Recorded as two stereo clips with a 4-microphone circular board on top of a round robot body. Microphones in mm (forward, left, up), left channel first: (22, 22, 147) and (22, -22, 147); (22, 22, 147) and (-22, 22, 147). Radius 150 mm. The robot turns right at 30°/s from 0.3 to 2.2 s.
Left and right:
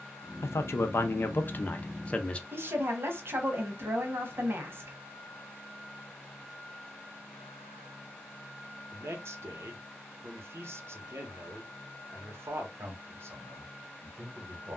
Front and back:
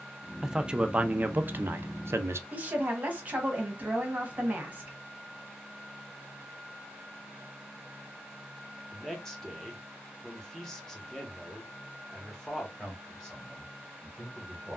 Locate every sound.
0.4 s a man speaking: 100° left, 0.5 m; by 2.4 s 155° left, 0.5 m
2.5 s a woman speaking: 125° right, 1.0 m
8.9 s a man speaking: 80° right, 0.9 m
12.8 s a man speaking: 85° right, 1.2 m